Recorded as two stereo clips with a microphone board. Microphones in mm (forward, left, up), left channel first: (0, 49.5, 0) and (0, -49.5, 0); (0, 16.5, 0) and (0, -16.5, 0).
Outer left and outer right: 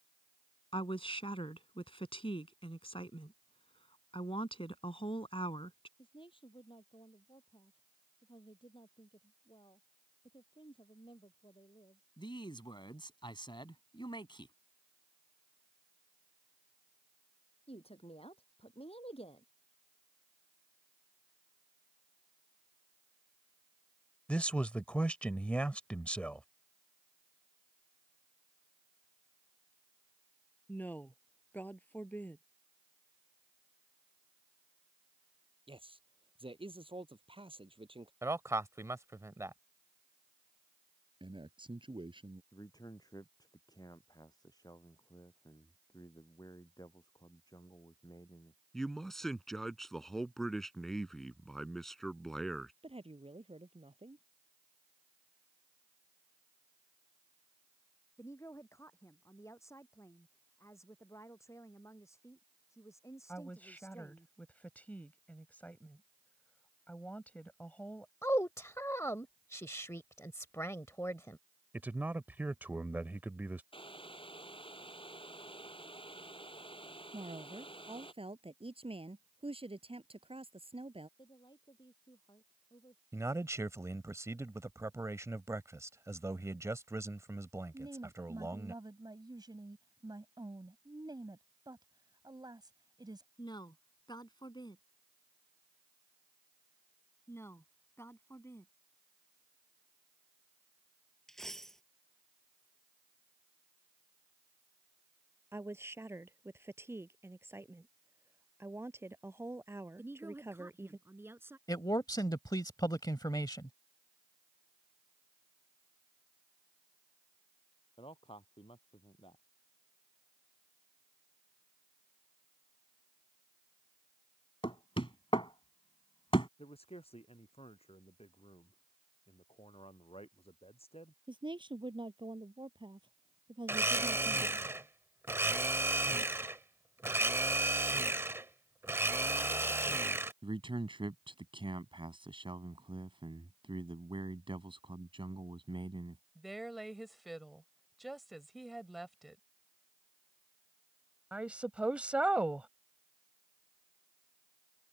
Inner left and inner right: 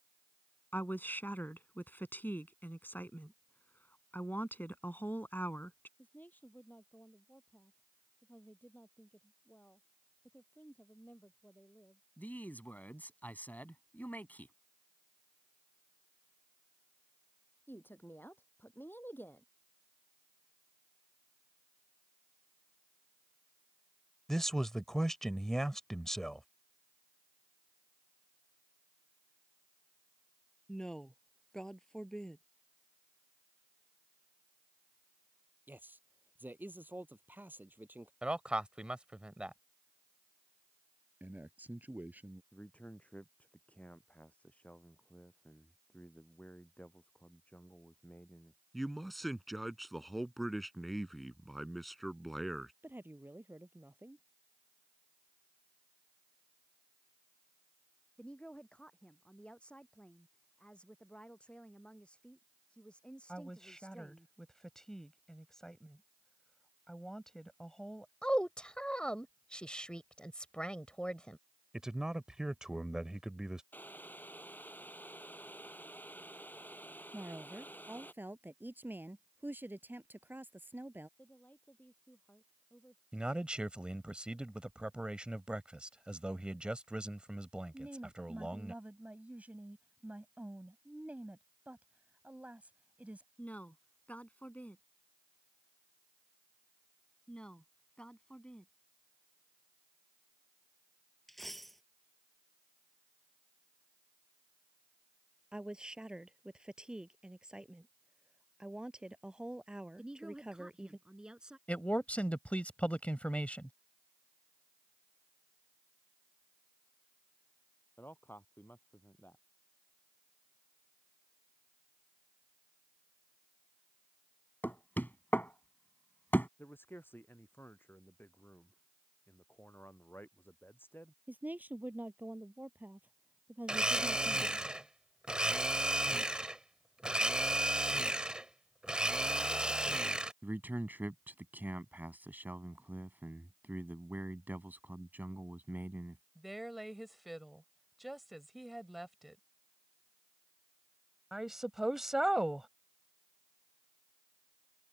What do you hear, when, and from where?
0.7 s a woman speaking: 65° left (ahead or behind)
6.0 s a woman speaking: 60° left (ahead or behind)
12.2 s a man speaking: 55° left (ahead or behind)
17.7 s a woman speaking: 80° left
24.3 s a man speaking: 10° left (ahead or behind)
30.7 s a woman speaking: 15° left (ahead or behind)
35.7 s a man speaking: 65° right (ahead or behind)
38.2 s a man speaking: 30° right (ahead or behind)
41.2 s a man speaking: 55° right (ahead or behind)
42.5 s a man speaking: 40° left (ahead or behind)
48.7 s a man speaking: 5° left (ahead or behind)
52.8 s a woman speaking: 80° right
58.2 s a woman speaking: 30° left (ahead or behind)
63.3 s a woman speaking: 15° left (ahead or behind)
68.2 s a woman speaking: 30° left (ahead or behind)
71.7 s a man speaking: 20° right (ahead or behind)
73.7 s boiling: 65° left (ahead or behind)
77.1 s a woman speaking: 70° right (ahead or behind)
81.2 s a woman speaking: 50° left (ahead or behind)
83.1 s a man speaking: 30° right (ahead or behind)
87.7 s a woman speaking: 45° right (ahead or behind)
93.4 s a woman speaking: 50° left (ahead or behind)
97.3 s a woman speaking: 25° left (ahead or behind)
101.3 s a dropped coin: 5° left (ahead or behind)
105.5 s a woman speaking: 25° right (ahead or behind)
110.0 s a woman speaking: 25° right (ahead or behind)
111.7 s a man speaking: 40° left (ahead or behind)
118.0 s a man speaking: 70° left (ahead or behind)
124.6 s knocking: 65° left (ahead or behind)
126.6 s a man speaking: 85° left
131.3 s a woman speaking: 55° right (ahead or behind)
133.7 s a blender: 25° right (ahead or behind)
140.4 s a man speaking: 60° right (ahead or behind)
146.3 s a woman speaking: centre (ahead or behind)
151.3 s a woman speaking: 15° right (ahead or behind)